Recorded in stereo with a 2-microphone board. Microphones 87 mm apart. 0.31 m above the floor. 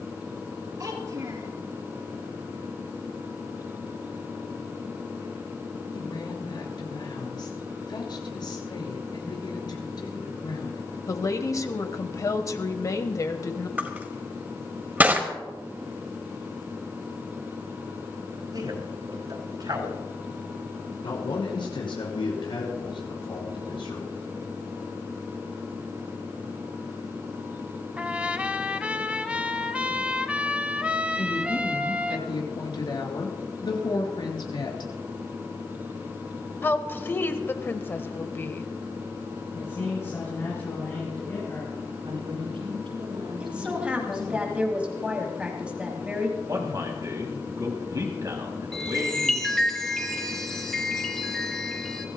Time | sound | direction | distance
0.8 | a child speaking | 55° right (ahead or behind) | 3 m
5.9 | a woman speaking | 55° left (ahead or behind) | 5 m
11.1 | a woman speaking | 40° left (ahead or behind) | 1.3 m
13.8 | crushing | 20° right (ahead or behind) | 1.7 m
18.5 | a man speaking | 50° right (ahead or behind) | 4 m
21.0 | a man speaking | 70° left (ahead or behind) | 4.5 m
28.0 | a trumpet | 15° right (ahead or behind) | 0.7 m
31.2 | a woman speaking | 60° left (ahead or behind) | 4 m
36.6 | a woman speaking | 25° left (ahead or behind) | 1.1 m
39.5 | a man speaking | 30° left (ahead or behind) | 6 m
42.0 | a woman speaking | 70° right (ahead or behind) | 9 m
43.4 | a woman speaking | 15° right (ahead or behind) | 2.5 m
46.5 | a man speaking | 40° right (ahead or behind) | 2.5 m
48.7 | a chime | 5° left (ahead or behind) | 2.5 m